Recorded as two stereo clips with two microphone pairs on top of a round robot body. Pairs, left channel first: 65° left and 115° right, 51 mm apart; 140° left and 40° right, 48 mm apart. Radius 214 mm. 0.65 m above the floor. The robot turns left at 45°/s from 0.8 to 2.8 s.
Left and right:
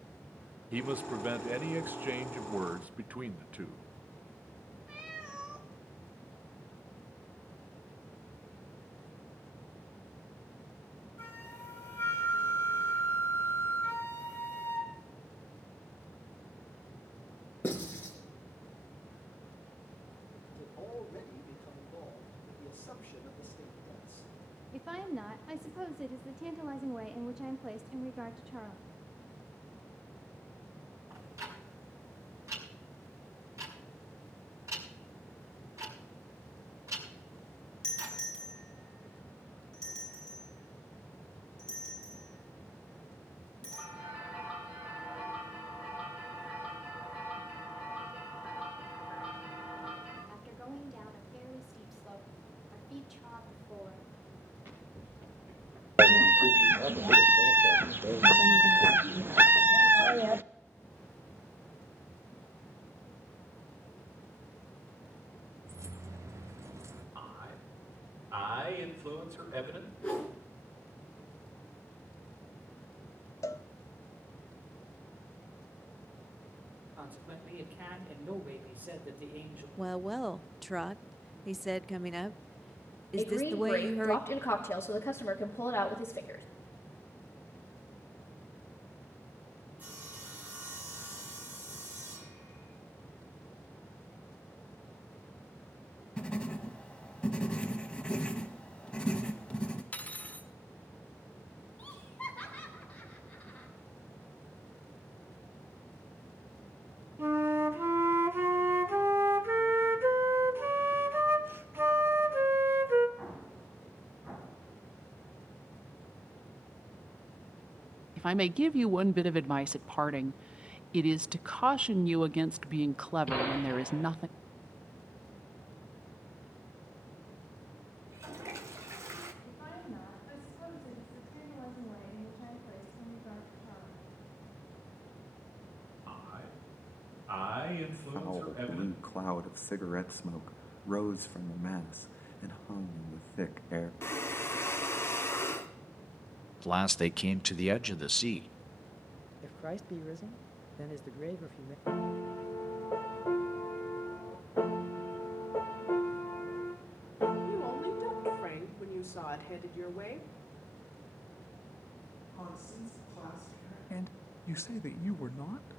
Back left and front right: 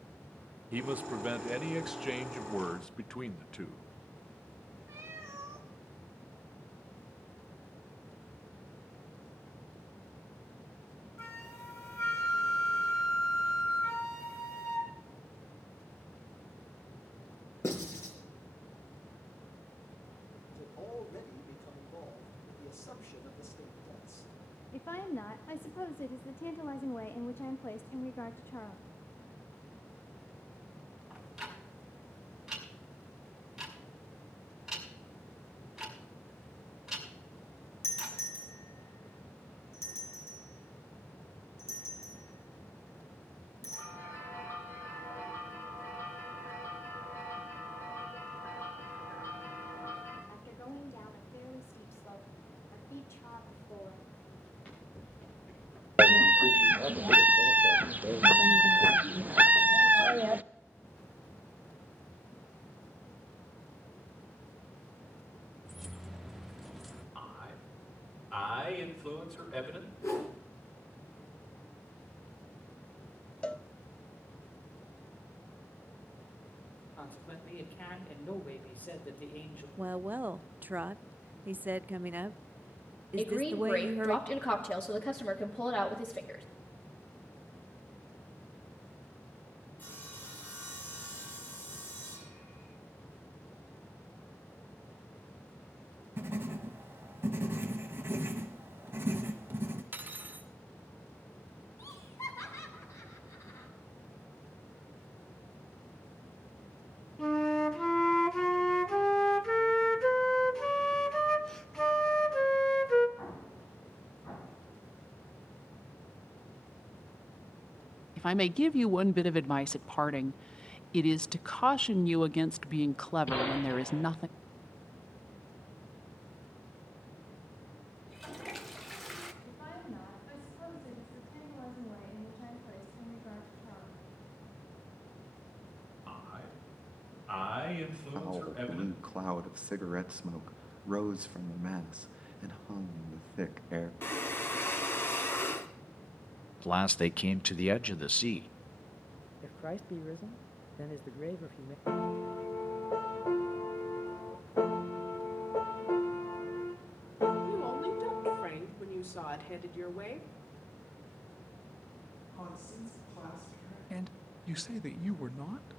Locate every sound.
0.7 s a man speaking: 65° right, 1.0 m; by 3.8 s 155° right, 1.0 m
4.9 s a cat meowing: 40° right, 0.6 m
11.2 s a flute: 115° left, 3.5 m
17.6 s writing: 125° left, 5 m
20.5 s a man speaking: 125° left, 3.5 m
24.7 s a woman speaking: 170° left, 0.9 m
31.1 s ticking: 120° right, 6 m
37.8 s a doorbell: 140° left, 6.5 m
43.7 s a bell: 175° left, 7 m
50.3 s a woman speaking: 160° left, 2.5 m
54.4 s running footsteps: 160° right, 6 m; by 55.9 s 150° right, 7 m
56.0 s a scream: 85° right, 0.8 m
65.7 s keys jangling: 130° right, 1.2 m
67.2 s a man speaking: 140° right, 9 m
70.0 s a whoosh: 135° left, 5.5 m
73.4 s a cowbell: 70° left, 0.5 m
77.0 s a man speaking: 165° right, 3.5 m
79.8 s a woman speaking: 20° right, 0.7 m
83.2 s a woman speaking: 95° left, 2 m
89.8 s sawing: 170° right, 9.5 m
96.2 s writing: 5° right, 1.1 m
99.9 s cutlery clinking: 5° left, 1.5 m
101.8 s laughter: 135° left, 3 m
107.2 s a flute: 145° right, 1.4 m
113.2 s an explosion: 170° left, 6 m
118.2 s a woman speaking: 165° right, 0.5 m
123.3 s a gunshot: 140° left, 5.5 m
128.1 s a toilet flushing: 130° right, 1.6 m
129.4 s a woman speaking: 105° left, 4 m
136.1 s a man speaking: 125° right, 4.5 m
137.9 s a man speaking: 25° left, 1.2 m
144.0 s breathing: 100° left, 1.3 m
146.6 s a man speaking: 135° left, 0.6 m
149.4 s a man speaking: 145° left, 0.7 m
151.9 s a piano: 115° left, 1.4 m
157.5 s a woman speaking: 105° left, 2 m
162.3 s a woman speaking: 120° left, 8 m
163.9 s a woman speaking: 55° left, 0.9 m